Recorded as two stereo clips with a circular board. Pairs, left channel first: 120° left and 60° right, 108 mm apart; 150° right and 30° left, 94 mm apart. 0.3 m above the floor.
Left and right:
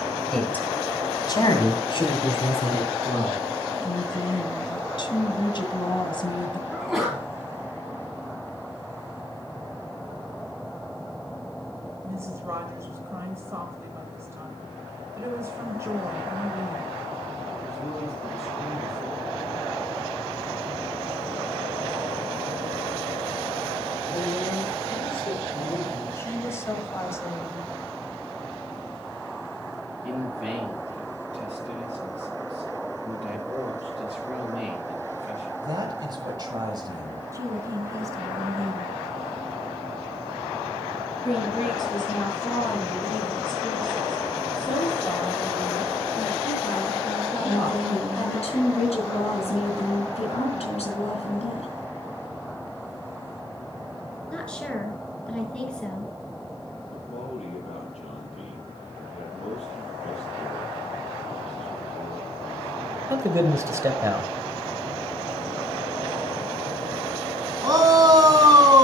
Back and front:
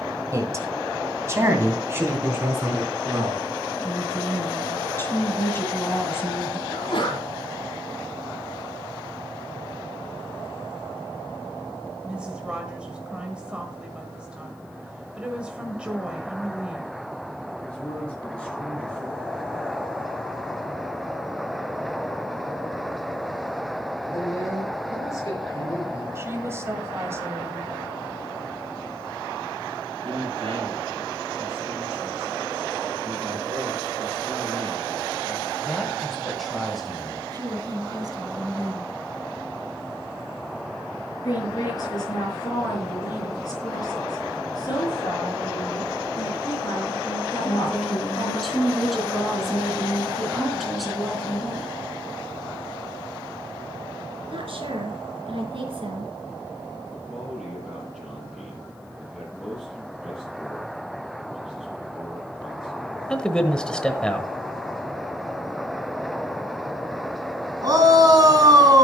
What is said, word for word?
eight. Charity should be translated well. Missus Rogers was crying softly by this time, but it was from joy and relief. She was self-isolated. That is what tries me. Green Breeks was now falling in evening spaces, so strong that he found that the two rigid walls made beneath the archers of welcome wood. Not sure, but I think so. Quality about John Dean that most impressed the Have the goodness to step out.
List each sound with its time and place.
0.3 s a man speaking: 40° left, 1.7 m; by 3.4 s 95° left, 5 m
3.8 s a woman speaking: 150° left, 2 m
6.7 s a sneeze: 145° right, 2 m
12.1 s a woman speaking: 35° right, 1.6 m
17.6 s a man speaking: 130° left, 6 m
24.1 s a woman speaking: 155° left, 5.5 m
26.1 s a woman speaking: 70° left, 1.7 m
30.0 s a man speaking: 35° left, 5 m
35.6 s a man speaking: 60° right, 1.7 m
37.3 s a woman speaking: 5° right, 2 m
41.2 s a woman speaking: 165° left, 4.5 m
47.4 s a woman speaking: 120° left, 4 m
54.3 s a woman speaking: 40° left, 4 m
56.9 s a man speaking: 125° left, 7 m
63.1 s a man speaking: 80° right, 1.0 m
67.6 s a shout: 10° right, 2 m